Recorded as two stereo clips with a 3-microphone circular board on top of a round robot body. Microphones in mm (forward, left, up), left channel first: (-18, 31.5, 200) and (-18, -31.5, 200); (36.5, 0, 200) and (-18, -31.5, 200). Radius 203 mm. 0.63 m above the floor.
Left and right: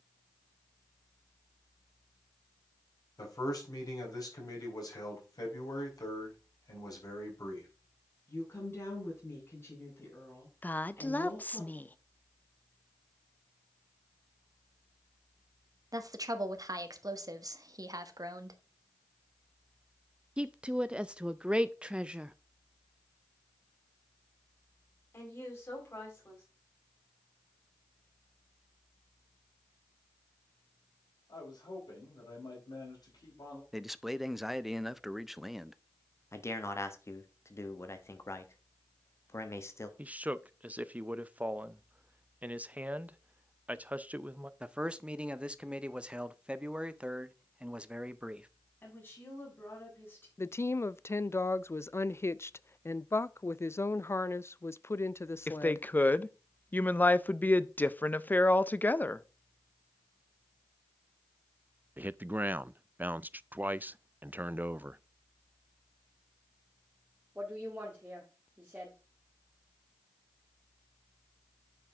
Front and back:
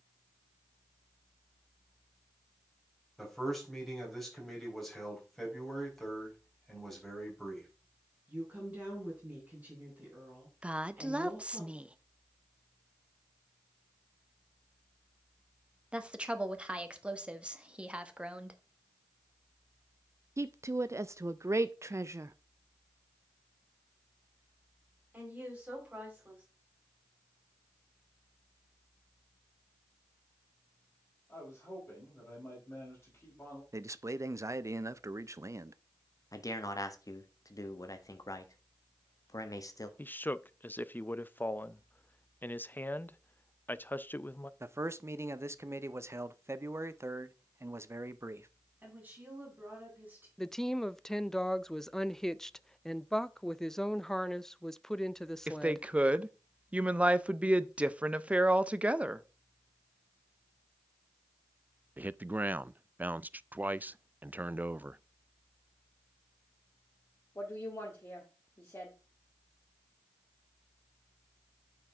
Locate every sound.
3.2 s a man speaking: 115° left, 4 m
8.3 s a woman speaking: 145° left, 5 m
10.6 s a woman speaking: 145° left, 0.9 m
15.9 s a woman speaking: 80° right, 1.5 m
20.4 s a woman speaking: 160° right, 0.6 m
25.1 s a woman speaking: 140° left, 4.5 m
31.3 s a man speaking: 95° left, 3.5 m
33.7 s a man speaking: 175° right, 0.7 m
36.3 s a man speaking: 50° left, 1.5 m
40.0 s a man speaking: 25° right, 0.7 m
44.6 s a man speaking: 155° right, 0.9 m
48.8 s a woman speaking: 150° left, 5 m
50.4 s a woman speaking: 110° left, 0.6 m
55.5 s a woman speaking: 145° left, 0.7 m
62.0 s a man speaking: 120° right, 0.5 m
67.3 s a woman speaking: 20° right, 2 m